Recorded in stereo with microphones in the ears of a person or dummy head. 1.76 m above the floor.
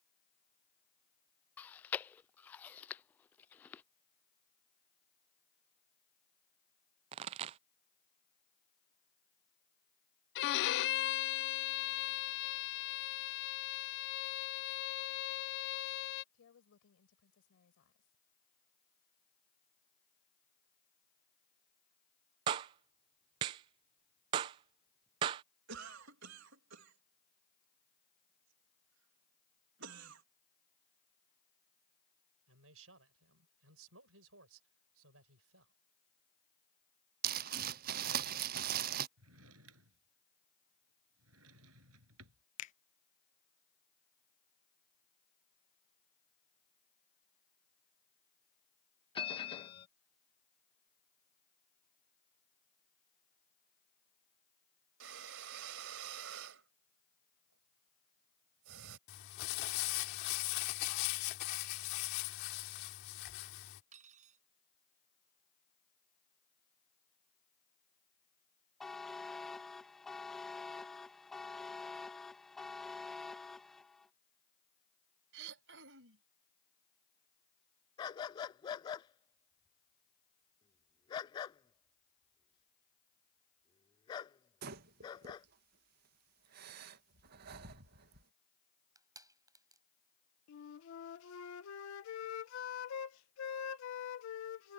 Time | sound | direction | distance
1.6 | chewing | 10° left (ahead or behind) | ?
7.1 | a pop | 25° right (ahead or behind) | ?
10.3 | a violin | 65° left (ahead or behind) | ?
16.3 | a woman speaking | 85° left | ?
22.5 | a clap | 20° right (ahead or behind) | ?
25.7 | a cough | 75° right (ahead or behind) | ?
32.5 | a man speaking | 80° right | ?
37.2 | crumpling | 55° right (ahead or behind) | ?
39.2 | a drawer | 85° right | ?
42.6 | a finger snap | 45° left (ahead or behind) | ?
49.1 | a bell | 30° left (ahead or behind) | ?
55.0 | breathing | 75° right (ahead or behind) | ?
59.1 | crumpling | 60° left (ahead or behind) | ?
63.9 | cutlery clinking | 40° right (ahead or behind) | ?
68.8 | a buzzer | 5° left (ahead or behind) | ?
75.3 | throat clearing | 70° right (ahead or behind) | ?
78.0 | a dog barking | 25° left (ahead or behind) | ?
84.6 | breathing | 55° right (ahead or behind) | ?
89.0 | crushing | 15° right (ahead or behind) | ?
90.5 | a flute | 80° left | ?